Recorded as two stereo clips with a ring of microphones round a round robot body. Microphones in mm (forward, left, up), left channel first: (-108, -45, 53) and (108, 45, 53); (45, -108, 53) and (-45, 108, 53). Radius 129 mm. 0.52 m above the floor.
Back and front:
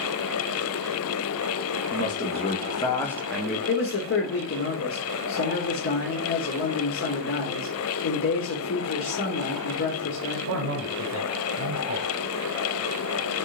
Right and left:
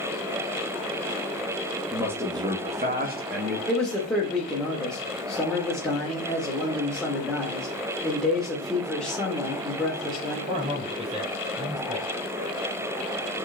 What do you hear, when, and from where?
1.9 s a man speaking: 165° right, 1.5 m; by 3.6 s 110° left, 1.8 m
3.7 s a man speaking: 155° right, 1.8 m
10.5 s a man speaking: 45° left, 4 m